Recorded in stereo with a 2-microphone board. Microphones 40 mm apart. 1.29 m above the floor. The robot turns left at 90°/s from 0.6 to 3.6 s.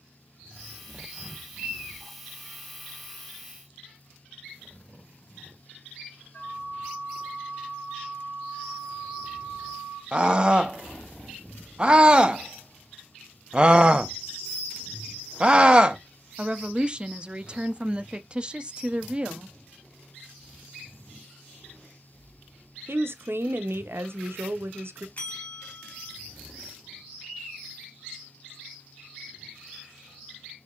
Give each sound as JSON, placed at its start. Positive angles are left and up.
{"t": 1.1, "sound": "a thud", "side_deg": -65, "distance_m": 3.0}
{"t": 6.3, "sound": "a flute", "side_deg": 40, "distance_m": 2.5}
{"t": 10.1, "sound": "a scream", "side_deg": -25, "distance_m": 0.7}
{"t": 16.4, "sound": "a woman speaking", "side_deg": -25, "distance_m": 0.6}
{"t": 22.9, "sound": "a woman speaking", "side_deg": -75, "distance_m": 0.7}
{"t": 25.2, "sound": "a bell", "side_deg": 35, "distance_m": 1.6}